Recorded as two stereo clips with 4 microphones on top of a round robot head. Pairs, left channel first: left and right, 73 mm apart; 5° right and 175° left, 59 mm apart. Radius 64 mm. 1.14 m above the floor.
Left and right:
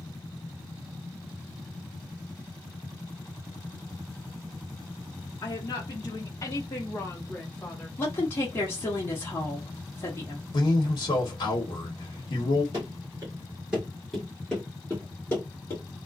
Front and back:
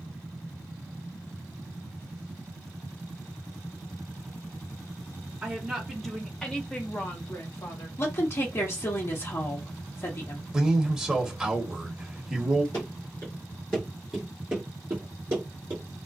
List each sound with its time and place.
5.4 s a woman speaking: 105° left, 1.1 m; by 7.9 s 5° left, 1.1 m
8.0 s a woman speaking: 30° left, 0.9 m
10.5 s a man speaking: 100° left, 1.2 m
12.7 s running footsteps: 40° right, 1.3 m; by 15.8 s 140° left, 1.5 m